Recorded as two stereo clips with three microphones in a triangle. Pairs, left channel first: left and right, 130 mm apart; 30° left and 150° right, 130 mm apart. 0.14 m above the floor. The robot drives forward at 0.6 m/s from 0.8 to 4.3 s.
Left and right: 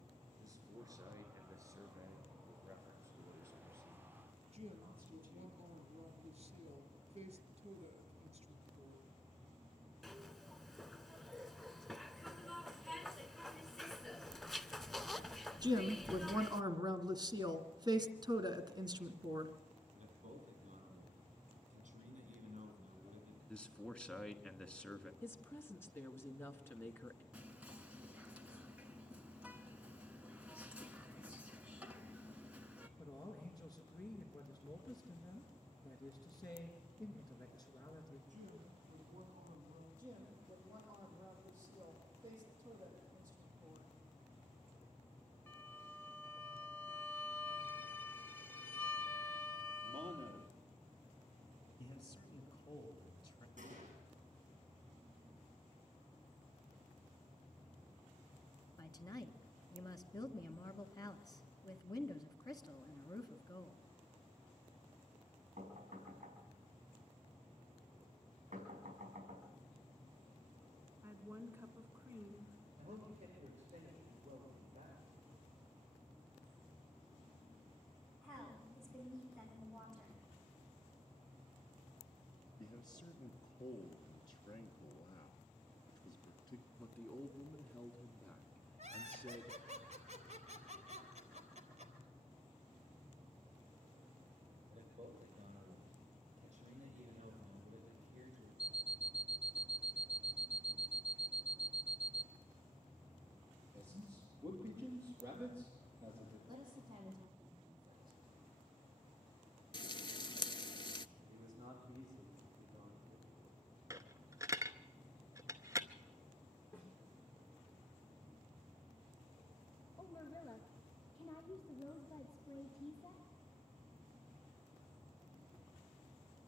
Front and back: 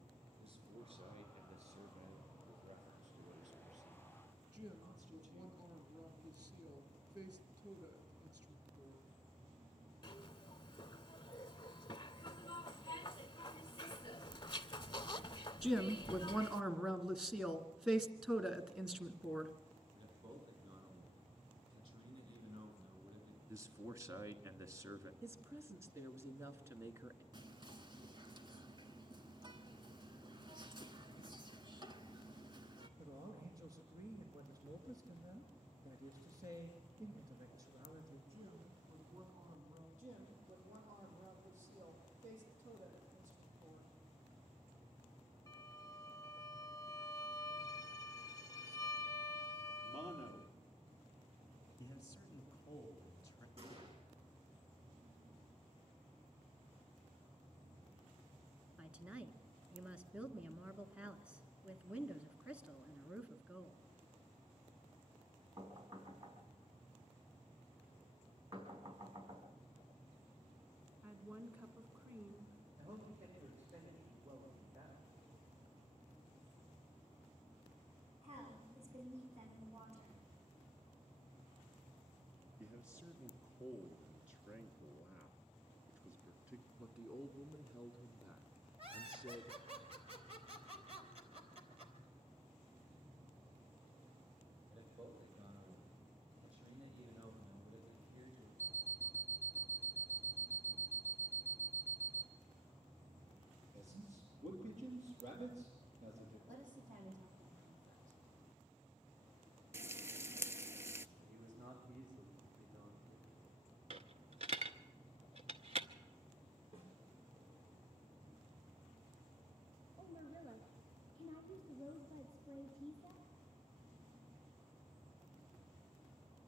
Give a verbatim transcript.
The sports side had the survey with reference to what is perceived. Jim, with one arm around his seal, faced toward the instrument board. Jim, with one arm around Lucille, faced Toda at the instrument board. His foresight and the servant. His presence there was enough to make her. But all angels agree in what is locus condemned, that is to say, in intellectuality. Jim, with one arm around Jim, with one arm around Lucille, faced Toda at the instrument board. Mono. He has certain cold and trembling. By tonight, you must build me a marble palace with windows of crystal and a roof of gold. Add one cup of cream. I hope you get to extinguish well that. Hell is beneath them in water. You have a certain cold and tranquil laugh, which was particular. But the old woman held him back and said, "If both had gone over, Katrina Ivanovna would have adhered to it." Pheasants, wood pigeons, rabbits. Let us sit down and talk. He was not pleased with it. Oh, Marilla, can I use the rosebud spray tea set?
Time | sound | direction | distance
0.4 | a man speaking | 145° right | 2.5 m
4.5 | a woman speaking | 95° right | 3 m
10.0 | a zipper | 5° left | 0.6 m
15.6 | a woman speaking | 75° right | 1.9 m
19.9 | a man speaking | 105° right | 5.5 m
23.5 | a man speaking | 165° left | 1.2 m
25.2 | a woman speaking | 155° left | 1.4 m
27.3 | whispering | 165° right | 1.6 m
33.0 | a man speaking | 150° left | 5 m
38.3 | a woman speaking | 105° right | 7.5 m
40.0 | a woman speaking | 155° right | 6 m
45.5 | a violin | 35° left | 0.7 m
49.8 | a man speaking | 135° right | 3 m
51.8 | a man speaking | 75° left | 1.9 m
53.6 | a gunshot | 105° right | 8.5 m
58.8 | a woman speaking | 135° left | 1.6 m
65.6 | knocking | 105° right | 6 m
71.0 | a woman speaking | 105° right | 1.0 m
72.8 | a man speaking | 120° right | 8 m
78.2 | a woman speaking | 175° left | 10 m
82.6 | a man speaking | 135° left | 1.5 m
86.8 | a man speaking | 140° left | 1.3 m
88.8 | laughter | 115° right | 3.5 m
94.7 | a man speaking | 115° right | 5 m
98.6 | an alarm clock | 75° left | 0.7 m
103.7 | a man speaking | 160° right | 4 m
106.5 | a woman speaking | 145° right | 5.5 m
109.7 | frying | 140° left | 0.5 m
111.2 | a man speaking | 150° right | 10 m
113.9 | a dropped coin | 150° right | 0.8 m
116.7 | a snare drum | 165° left | 6.5 m
120.0 | a woman speaking | 150° left | 2 m